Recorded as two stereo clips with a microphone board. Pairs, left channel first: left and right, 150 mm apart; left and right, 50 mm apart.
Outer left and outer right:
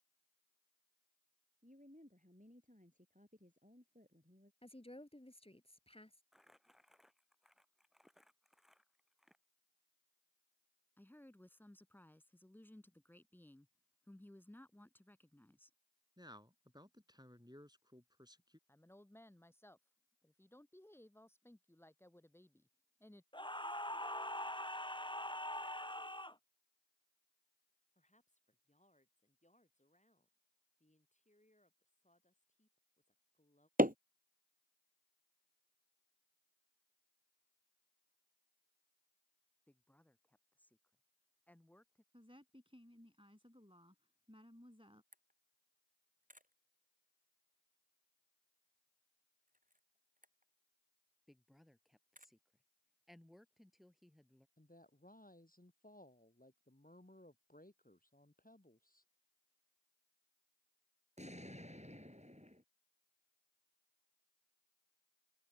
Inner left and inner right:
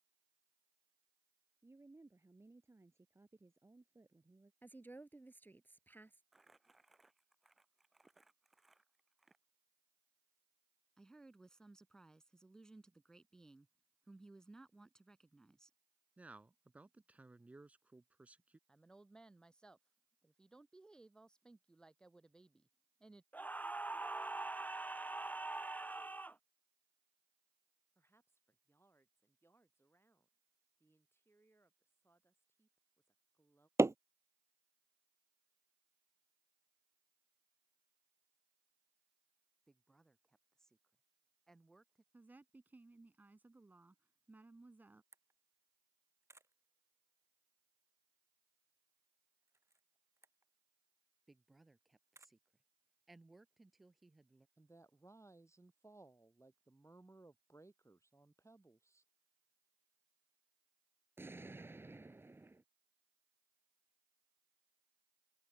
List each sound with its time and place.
1.6 s a woman speaking: 65° right (ahead or behind)
4.6 s a woman speaking: 40° left (ahead or behind)
6.3 s crumpling: centre (ahead or behind)
11.0 s a woman speaking: 15° left (ahead or behind)
16.2 s a man speaking: 30° right (ahead or behind)
18.7 s a woman speaking: 15° left (ahead or behind)
23.3 s a scream: 35° left (ahead or behind)
27.9 s a woman speaking: 55° left (ahead or behind)
33.8 s hammering: 75° right (ahead or behind)
39.7 s a woman speaking: 10° left (ahead or behind)
42.1 s a woman speaking: 40° right (ahead or behind)
45.1 s a camera shutter: 65° right (ahead or behind)
51.3 s a woman speaking: centre (ahead or behind)
54.6 s a woman speaking: 75° left (ahead or behind)
61.2 s an explosion: 50° right (ahead or behind)